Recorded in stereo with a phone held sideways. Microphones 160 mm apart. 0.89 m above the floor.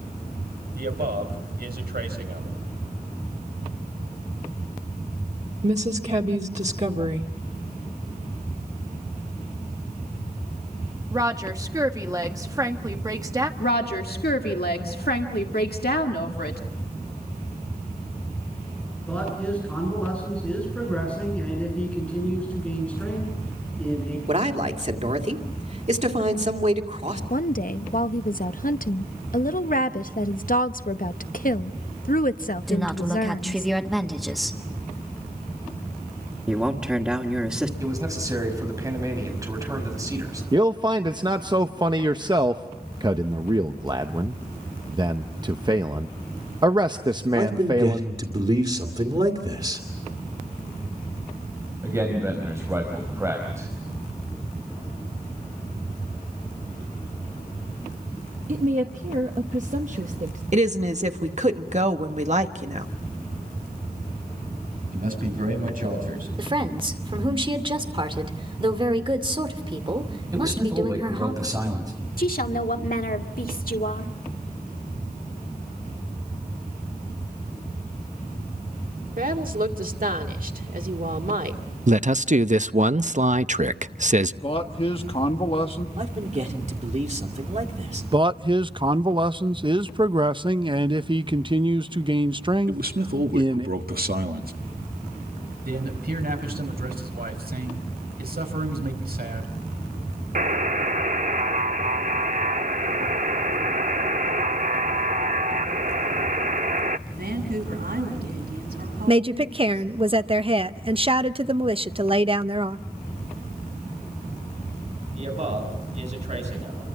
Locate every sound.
0.8 s a man speaking: 80° right, 4 m
5.6 s a woman speaking: 45° right (ahead or behind), 1.7 m
11.1 s a woman speaking: 20° right (ahead or behind), 1.6 m
13.6 s a woman speaking: 75° left (ahead or behind), 1.9 m
19.1 s a man speaking: 5° left (ahead or behind), 10 m
24.3 s a man speaking: 45° right (ahead or behind), 2.5 m
27.3 s a woman speaking: 60° left (ahead or behind), 0.9 m
32.7 s a woman speaking: centre (ahead or behind), 1.3 m
36.5 s a man speaking: 5° right (ahead or behind), 1.5 m
37.8 s a man speaking: 20° right (ahead or behind), 5 m
40.5 s a man speaking: 25° right (ahead or behind), 0.8 m
47.4 s a man speaking: 35° right (ahead or behind), 2 m
51.8 s a man speaking: 15° right (ahead or behind), 4 m
58.5 s a woman speaking: 50° right (ahead or behind), 1.2 m
60.5 s a woman speaking: 45° right (ahead or behind), 1.6 m
64.9 s a man speaking: 60° right (ahead or behind), 7.5 m
66.4 s a woman speaking: 30° right (ahead or behind), 2.5 m
70.3 s a man speaking: 25° right (ahead or behind), 6.5 m
72.2 s a woman speaking: 65° left (ahead or behind), 2.0 m
79.2 s a woman speaking: 60° right (ahead or behind), 2 m
81.9 s a man speaking: 50° right (ahead or behind), 0.6 m
84.4 s a man speaking: 35° left (ahead or behind), 1.8 m
86.0 s a man speaking: 45° right (ahead or behind), 3 m
88.1 s a man speaking: 30° right (ahead or behind), 0.6 m
92.7 s a man speaking: 70° right (ahead or behind), 1.7 m
95.7 s a man speaking: 75° right (ahead or behind), 5 m
100.3 s a buzzer: 55° right (ahead or behind), 0.6 m
107.1 s a woman speaking: 85° right, 8.5 m
109.1 s a woman speaking: 35° right (ahead or behind), 0.7 m
115.2 s a man speaking: 45° right (ahead or behind), 7 m